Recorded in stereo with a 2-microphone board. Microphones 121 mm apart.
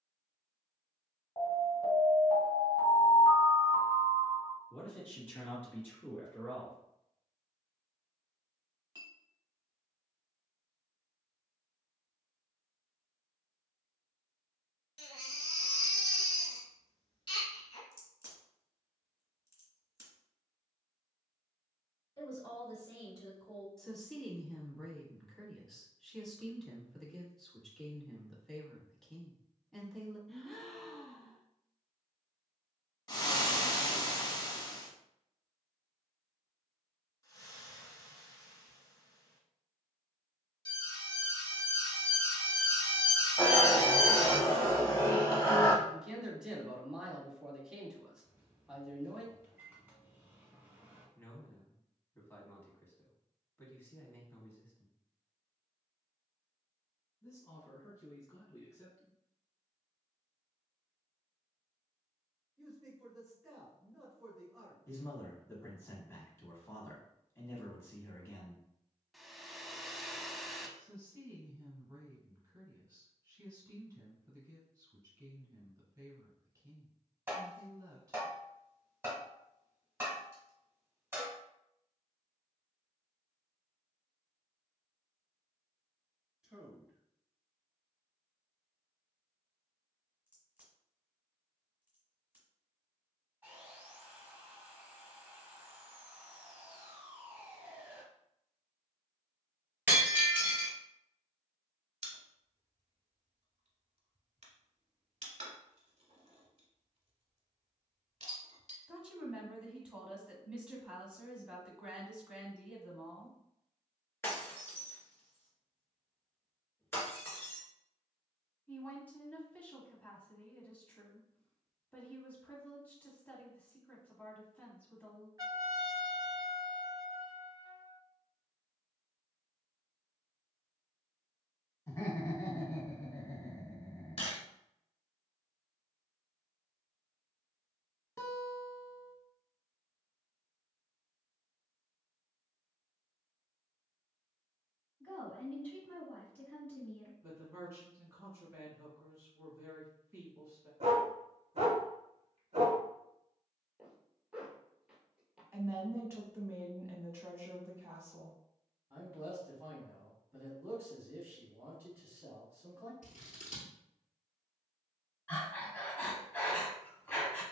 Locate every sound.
1.4 s an alarm: 40° left (ahead or behind), 1.9 m
4.7 s a man speaking: 20° left (ahead or behind), 2.0 m
8.9 s a clink: 35° right (ahead or behind), 0.9 m
15.0 s a baby crying: 45° left (ahead or behind), 1.0 m
17.9 s a crack: 25° right (ahead or behind), 1.4 m
22.2 s a woman speaking: 30° left (ahead or behind), 2.0 m
23.8 s a woman speaking: 5° left (ahead or behind), 1.0 m
30.3 s a gasp: centre (ahead or behind), 0.7 m
33.1 s frying: 35° left (ahead or behind), 0.5 m
37.2 s a splash: 30° left (ahead or behind), 0.7 m
40.6 s an alarm: 35° left (ahead or behind), 1.9 m
43.4 s a zipper: 35° left (ahead or behind), 1.1 m
45.8 s a man speaking: 5° right (ahead or behind), 1.1 m
48.2 s a microwave: 15° right (ahead or behind), 1.1 m
51.1 s a man speaking: 20° left (ahead or behind), 1.0 m
57.2 s a man speaking: 25° left (ahead or behind), 1.1 m
62.6 s a man speaking: 5° right (ahead or behind), 1.8 m
64.9 s a man speaking: 20° left (ahead or behind), 1.1 m
69.1 s a hair dryer: centre (ahead or behind), 0.5 m
70.8 s a woman speaking: 30° right (ahead or behind), 1.6 m
77.3 s tapping: 20° right (ahead or behind), 1.6 m
86.4 s a man speaking: 5° right (ahead or behind), 1.3 m
90.3 s a crack: 15° right (ahead or behind), 1.3 m
93.4 s sawing: 15° right (ahead or behind), 1.4 m
99.9 s breaking glass: 20° right (ahead or behind), 1.5 m
102.0 s a pop: 60° right (ahead or behind), 0.8 m
108.9 s a woman speaking: 10° right (ahead or behind), 1.2 m
114.2 s breaking glass: 20° left (ahead or behind), 1.5 m
118.7 s a woman speaking: 15° left (ahead or behind), 1.1 m
125.4 s a trumpet: 30° right (ahead or behind), 0.8 m
131.9 s laughter: 20° left (ahead or behind), 1.1 m
134.2 s a camera shutter: 50° left (ahead or behind), 1.7 m
138.2 s a guitar: 20° left (ahead or behind), 0.6 m
145.0 s a woman speaking: 15° left (ahead or behind), 1.4 m
147.2 s a man speaking: 25° right (ahead or behind), 1.4 m
150.8 s a dog barking: 60° right (ahead or behind), 0.8 m
153.8 s a zipper: 10° right (ahead or behind), 1.3 m
155.5 s a woman speaking: 20° right (ahead or behind), 1.0 m
158.9 s a man speaking: 20° right (ahead or behind), 1.1 m
163.0 s scissors: 75° left (ahead or behind), 1.1 m
165.3 s breathing: 15° left (ahead or behind), 1.0 m